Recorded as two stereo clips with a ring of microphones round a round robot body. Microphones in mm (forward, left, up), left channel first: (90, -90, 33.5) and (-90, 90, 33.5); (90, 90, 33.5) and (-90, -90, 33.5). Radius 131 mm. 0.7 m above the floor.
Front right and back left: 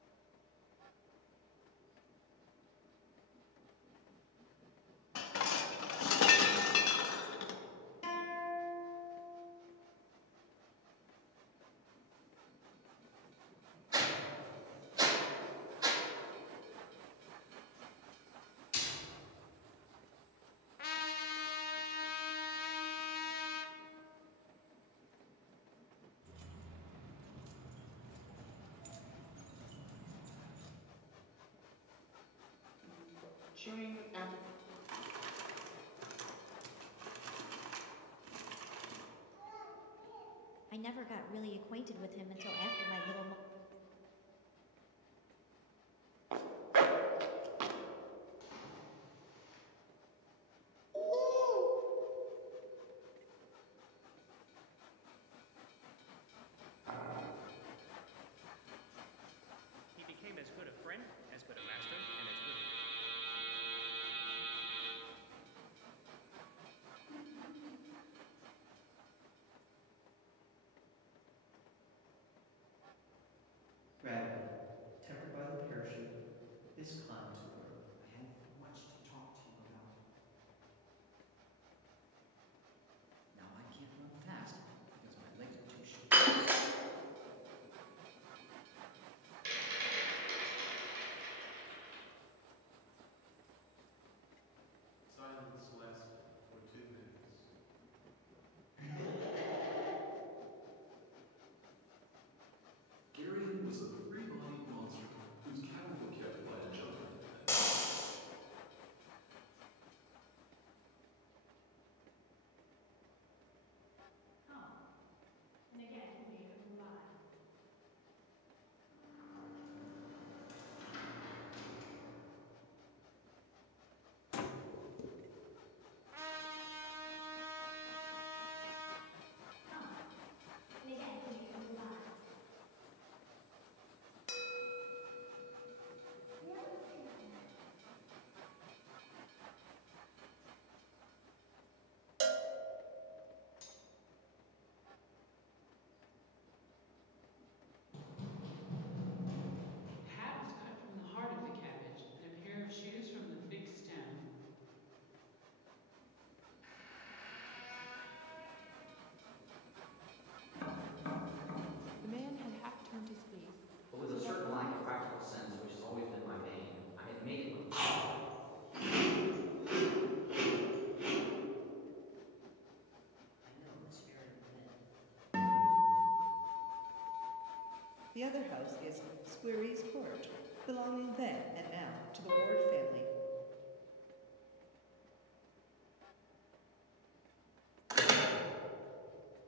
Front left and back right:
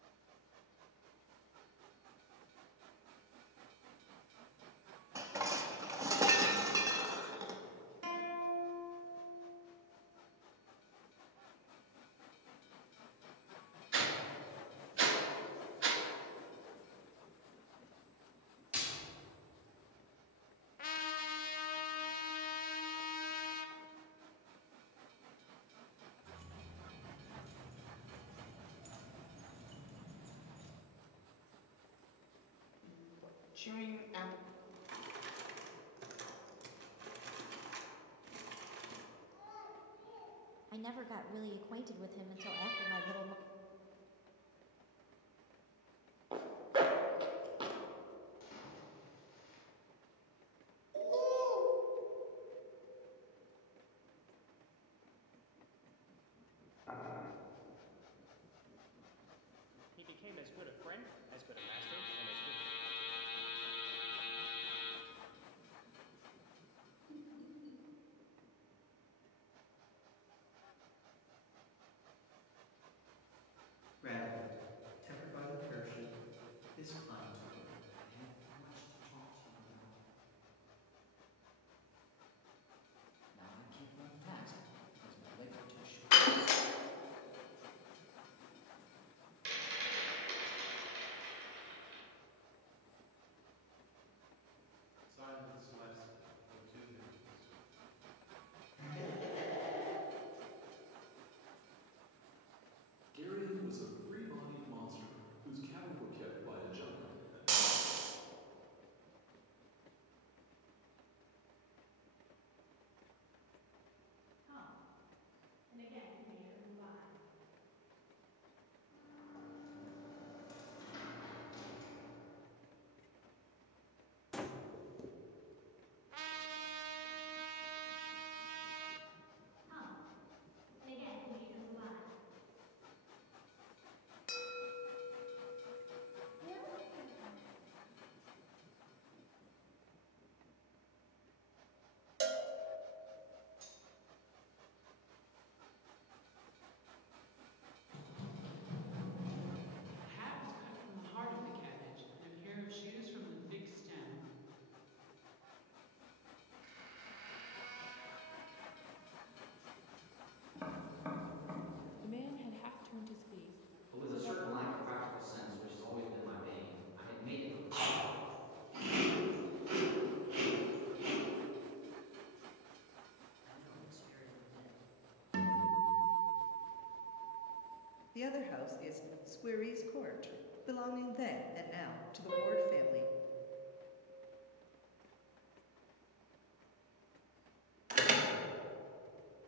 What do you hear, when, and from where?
5.2 s dishes clattering: 60° right, 0.6 m
8.0 s a guitar: 110° right, 1.6 m
13.9 s a whoosh: 155° right, 0.9 m
18.7 s a splash: 50° right, 2.5 m
20.8 s a trumpet: 5° right, 0.6 m
26.2 s keys jangling: 160° left, 0.8 m
32.8 s chewing: 40° left, 0.5 m
34.5 s a drawer: 175° left, 0.7 m
39.3 s a child speaking: 55° left, 2.5 m
40.7 s a woman speaking: 75° right, 0.5 m
42.4 s a cat meowing: 110° right, 3 m
46.3 s a zipper: 150° left, 0.6 m
48.4 s a splash: 15° right, 1.9 m
50.9 s a bird: 135° right, 0.9 m
56.9 s boiling: 130° left, 0.7 m
60.0 s a man speaking: 160° left, 0.6 m
61.6 s a buzzer: 95° left, 1.3 m
67.1 s laughter: 45° left, 3 m
74.0 s a man speaking: 80° left, 1.6 m
78.0 s a man speaking: straight ahead, 2 m
83.3 s a man speaking: 110° left, 1.3 m
86.1 s breaking glass: 50° left, 0.9 m
89.5 s a rattle: 170° right, 3 m
95.1 s a man speaking: 80° right, 2.5 m
98.8 s laughter: 20° right, 2.5 m
103.1 s a man speaking: 165° left, 1.8 m
107.5 s frying: 125° right, 0.6 m
114.5 s a woman speaking: 85° right, 1.3 m
118.9 s a sliding door: 30° right, 1.1 m
124.3 s breathing: 45° right, 0.6 m
126.1 s a trumpet: 145° right, 0.7 m
129.7 s a woman speaking: 100° right, 3 m
134.3 s a bell: 5° left, 0.9 m
136.4 s a child speaking: 140° left, 1.1 m
142.2 s a cowbell: 175° left, 0.6 m
143.6 s cutlery clinking: 90° right, 1.4 m
147.9 s running footsteps: 10° left, 1.0 m
150.0 s a woman speaking: 95° right, 1.7 m
156.6 s a squeak: 130° right, 0.8 m
160.6 s tapping: 55° right, 1.5 m
162.0 s a woman speaking: 50° left, 0.7 m
163.9 s a man speaking: 130° right, 2.5 m
167.7 s chewing: 140° right, 3 m
173.4 s a man speaking: 100° right, 1.5 m
175.3 s a guitar: 145° right, 1.1 m
178.2 s a woman speaking: 80° left, 0.8 m
182.3 s a piano: 30° right, 1.6 m
187.9 s an alarm: 160° right, 1.1 m